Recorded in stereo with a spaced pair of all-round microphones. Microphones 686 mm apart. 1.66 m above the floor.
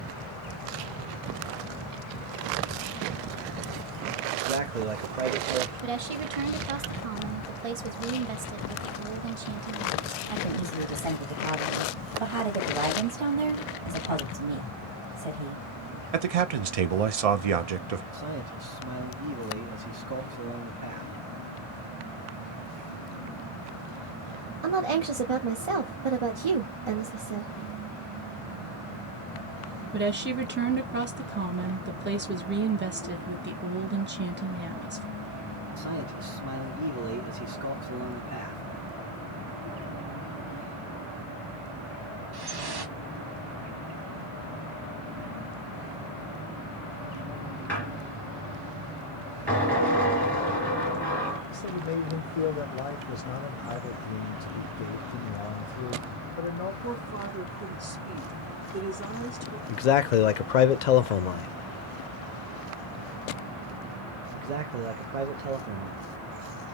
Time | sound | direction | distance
4.3 | a man speaking | 80° right | 0.8 m
5.8 | a woman speaking | 55° right (ahead or behind) | 0.6 m
10.3 | a woman speaking | 50° right (ahead or behind) | 1.1 m
16.1 | a man speaking | 60° right (ahead or behind) | 0.6 m
18.1 | a man speaking | 30° right (ahead or behind) | 0.8 m
24.6 | a woman speaking | 50° right (ahead or behind) | 0.6 m
29.9 | a woman speaking | 15° right (ahead or behind) | 0.6 m
35.8 | a man speaking | 25° right (ahead or behind) | 1.1 m
42.3 | dripping | 40° right (ahead or behind) | 0.5 m
47.7 | a squeak | 5° left (ahead or behind) | 1.8 m
51.5 | a man speaking | 55° left (ahead or behind) | 0.5 m
56.8 | a woman speaking | 25° right (ahead or behind) | 0.8 m
59.7 | a man speaking | 80° left | 0.6 m
64.3 | a man speaking | 75° right (ahead or behind) | 0.6 m